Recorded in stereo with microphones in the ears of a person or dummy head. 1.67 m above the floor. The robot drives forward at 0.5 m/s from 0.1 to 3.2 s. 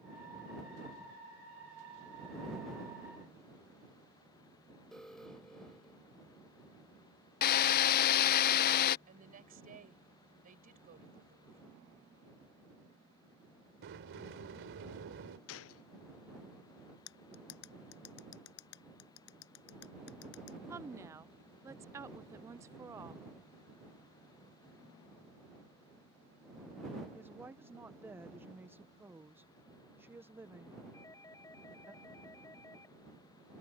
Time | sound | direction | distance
4.9 | an alarm | 5° left (ahead or behind) | ?
7.4 | a drill | 50° left (ahead or behind) | ?
9.1 | a woman speaking | 45° right (ahead or behind) | ?
13.8 | a sliding door | 60° right (ahead or behind) | ?
15.5 | a gunshot | 75° left (ahead or behind) | ?
17.1 | cutlery clinking | 65° left (ahead or behind) | ?
20.7 | a woman speaking | 15° right (ahead or behind) | ?
27.1 | a woman speaking | 10° right (ahead or behind) | ?
30.9 | a doorbell | 20° left (ahead or behind) | ?